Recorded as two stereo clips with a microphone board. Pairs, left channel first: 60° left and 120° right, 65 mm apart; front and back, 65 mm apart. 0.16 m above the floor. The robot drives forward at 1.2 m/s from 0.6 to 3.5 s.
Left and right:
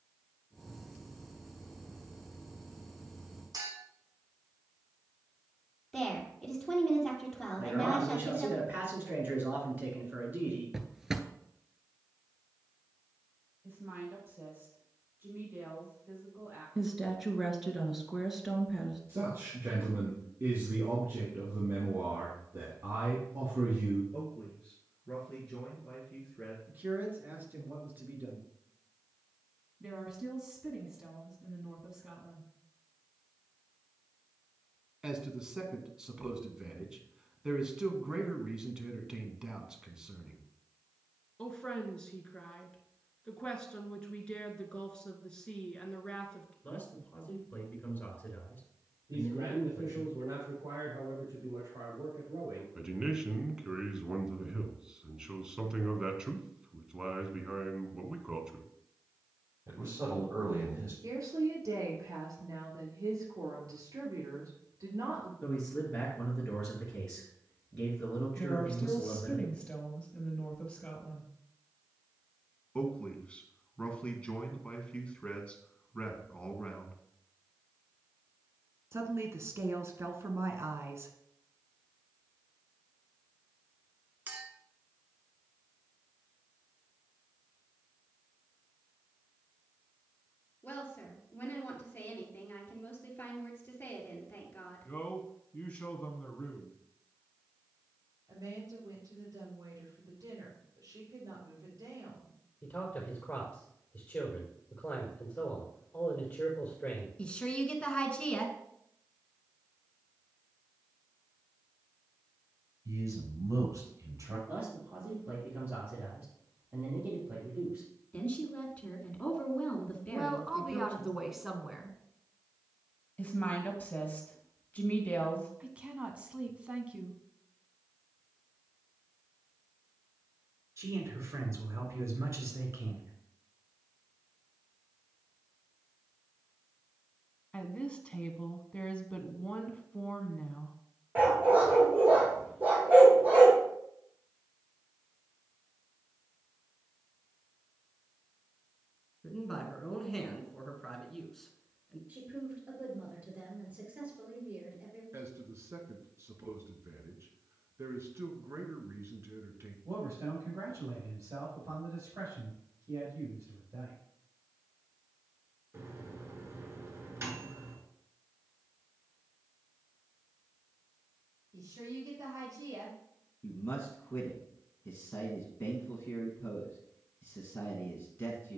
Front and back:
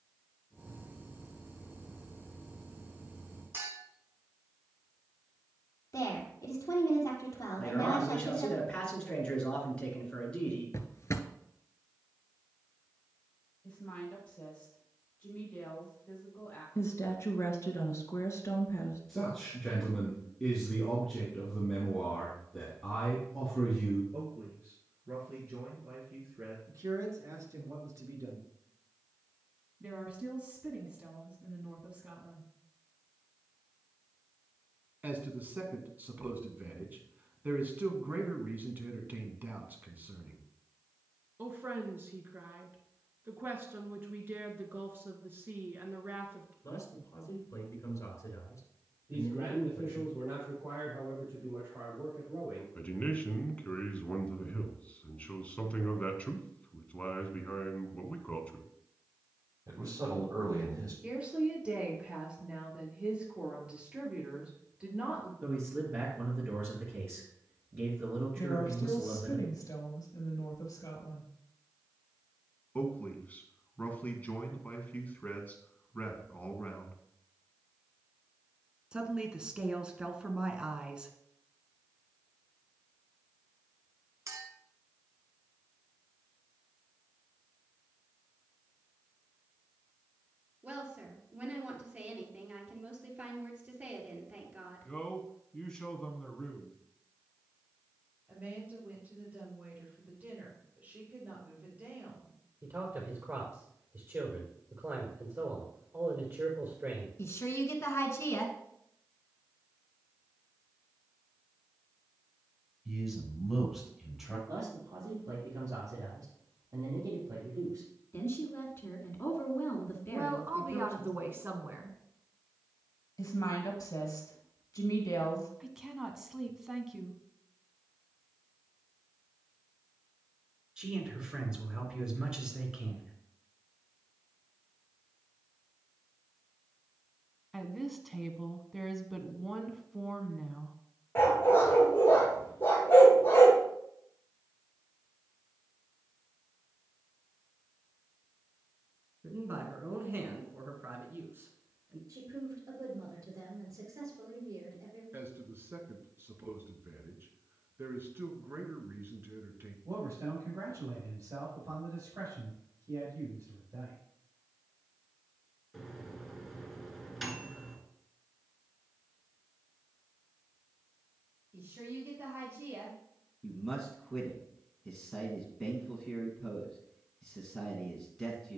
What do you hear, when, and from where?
3.5 s a clink: 130° right, 4.5 m
5.9 s a woman speaking: 30° right, 3.5 m
7.6 s a man speaking: 70° right, 2.5 m
10.7 s a drawer: 35° right, 0.7 m
13.6 s a woman speaking: 65° right, 5 m
16.8 s a woman speaking: 35° right, 2 m
19.1 s a man speaking: 85° right, 2 m
24.1 s a man speaking: 135° left, 2 m
26.7 s a man speaking: 170° right, 2.5 m
29.8 s a woman speaking: straight behind, 1.6 m
35.0 s a man speaking: 175° left, 1.4 m
41.4 s a woman speaking: 130° left, 1.9 m
46.6 s a man speaking: straight ahead, 2.5 m
49.1 s a man speaking: 125° right, 5.5 m
52.8 s a man speaking: 50° right, 1.3 m
59.7 s a man speaking: 155° right, 5.5 m
61.0 s a woman speaking: 110° right, 3.5 m
65.4 s a man speaking: 135° left, 2.5 m
68.4 s a woman speaking: 10° right, 3 m
72.8 s a man speaking: 15° left, 1.4 m
78.9 s a woman speaking: 110° right, 1.4 m
84.3 s a clink: 175° right, 1.7 m
90.6 s a woman speaking: 120° left, 3 m
94.8 s a man speaking: 60° left, 1.0 m
98.3 s a woman speaking: 115° right, 4.5 m
102.6 s a man speaking: 130° left, 4.5 m
107.2 s a woman speaking: 5° right, 1.5 m
112.8 s a man speaking: 95° right, 5 m
114.5 s a man speaking: 175° right, 3.5 m
118.1 s a woman speaking: 5° left, 2.0 m
120.1 s a woman speaking: 155° left, 1.3 m
123.2 s a woman speaking: straight ahead, 2.5 m
125.6 s a woman speaking: 115° right, 1.0 m
130.8 s a man speaking: 105° right, 2.5 m
137.5 s a woman speaking: 90° left, 1.0 m
141.2 s a dog barking: 55° right, 3.5 m
149.2 s a man speaking: 145° left, 1.6 m
152.1 s a woman speaking: 175° left, 3.5 m
155.1 s a man speaking: 140° right, 1.8 m
159.8 s a man speaking: 150° right, 5.5 m
165.7 s a microwave: 90° right, 2 m
171.5 s a woman speaking: 135° right, 3.5 m
173.4 s a man speaking: 90° left, 1.4 m